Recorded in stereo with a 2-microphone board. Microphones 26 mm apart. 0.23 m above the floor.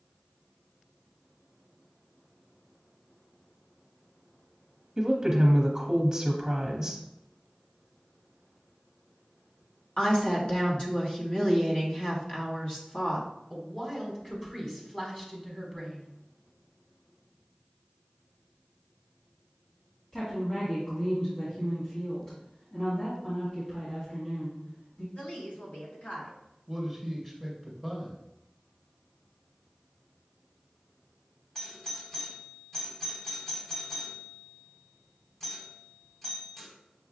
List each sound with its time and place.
5.0 s a woman speaking: 25° right (ahead or behind), 1.0 m
10.0 s a woman speaking: 40° left (ahead or behind), 1.4 m
13.5 s a woman speaking: 10° left (ahead or behind), 1.3 m
20.1 s a woman speaking: 35° left (ahead or behind), 1.8 m
25.1 s a woman speaking: 60° left (ahead or behind), 1.8 m
26.7 s a man speaking: 10° left (ahead or behind), 2 m
31.6 s a doorbell: 15° left (ahead or behind), 1.4 m